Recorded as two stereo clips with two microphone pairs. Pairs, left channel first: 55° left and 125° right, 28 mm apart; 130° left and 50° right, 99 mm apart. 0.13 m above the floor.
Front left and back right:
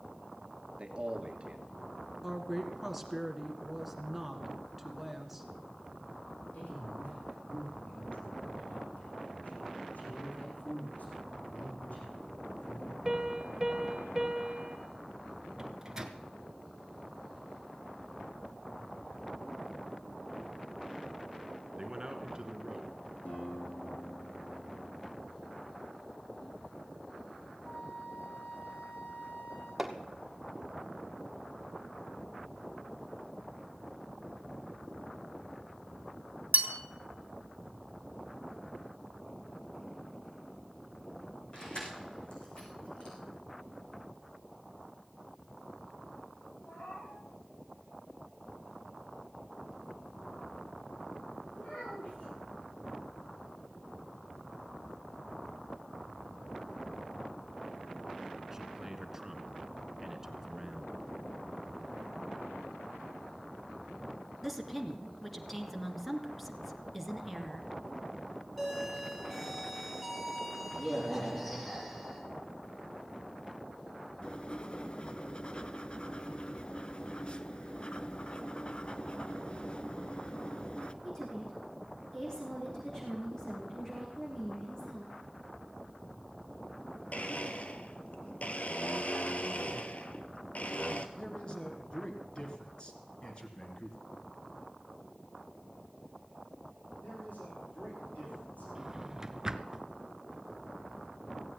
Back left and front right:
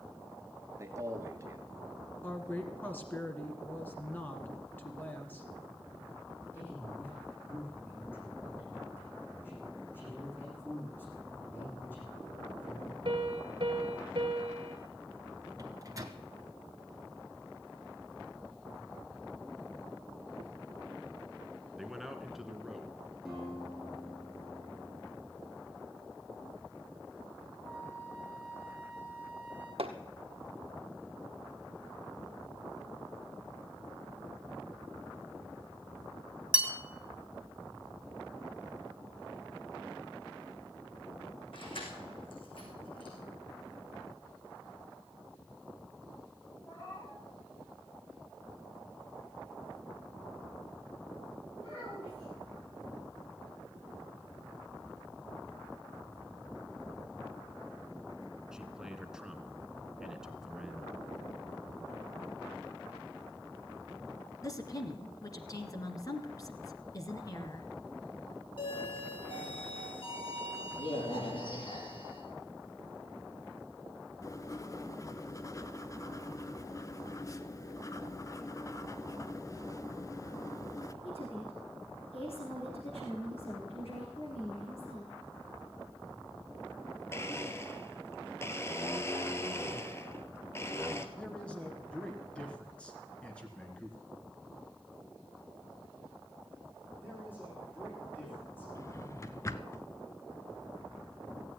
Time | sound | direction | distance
0.8 | a man speaking | 95° right | 1.7 m
2.2 | a woman speaking | 165° left | 1.7 m
6.5 | a man speaking | 60° left | 7.5 m
13.1 | a piano | 55° right | 1.8 m
15.6 | a microwave | 70° right | 1.2 m
21.8 | a man speaking | 135° right | 1.3 m
23.2 | a guitar | 40° left | 7 m
27.6 | a flute | 60° left | 8.5 m
29.8 | hammering | 45° right | 1.4 m
36.5 | a bell | 125° right | 0.9 m
41.5 | keys jangling | 100° left | 4.5 m
46.6 | a cat meowing | 75° left | 5 m
51.5 | a child speaking | 80° left | 8.5 m
58.5 | a man speaking | 115° right | 1.1 m
64.4 | a woman speaking | 145° left | 1.6 m
68.6 | a doorbell | 140° left | 5 m
74.2 | writing | 85° left | 0.6 m
81.0 | a woman speaking | 120° left | 5.5 m
87.1 | a blender | 65° left | 1.1 m
91.2 | a man speaking | 55° left | 2 m
97.0 | a man speaking | 60° left | 8 m
98.8 | a drawer | straight behind | 0.6 m